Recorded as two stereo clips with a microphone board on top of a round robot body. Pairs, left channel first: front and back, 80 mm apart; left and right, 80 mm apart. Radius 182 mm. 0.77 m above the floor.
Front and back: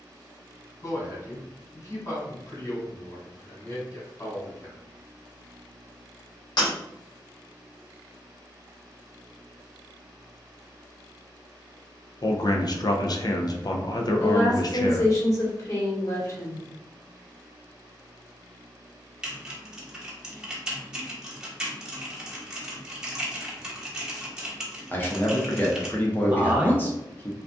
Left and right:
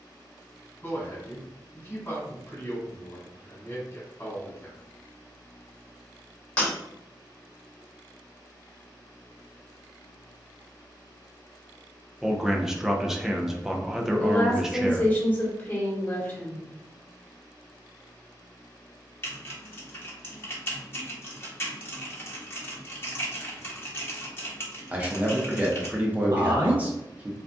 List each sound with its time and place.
0.8 s a man speaking: 35° left, 1.7 m
6.6 s breaking glass: 20° left, 1.1 m
12.2 s a man speaking: 10° right, 0.6 m
14.2 s a woman speaking: 25° left, 1.4 m
19.2 s typing on a keyboard: 110° left, 1.2 m
24.9 s a man speaking: 40° right, 1.0 m
26.3 s a man speaking: 115° right, 0.6 m